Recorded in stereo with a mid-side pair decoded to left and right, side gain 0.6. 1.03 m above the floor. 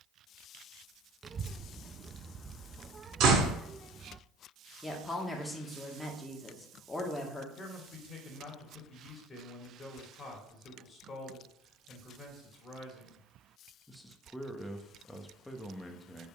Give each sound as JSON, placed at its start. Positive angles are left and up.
{"t": 1.2, "sound": "a child speaking", "azimuth_deg": -30, "distance_m": 0.5}
{"t": 3.2, "sound": "a door slam", "azimuth_deg": -60, "distance_m": 1.7}
{"t": 4.8, "sound": "a woman speaking", "azimuth_deg": 10, "distance_m": 1.8}
{"t": 7.6, "sound": "a man speaking", "azimuth_deg": 35, "distance_m": 2.5}
{"t": 13.9, "sound": "a man speaking", "azimuth_deg": 10, "distance_m": 1.2}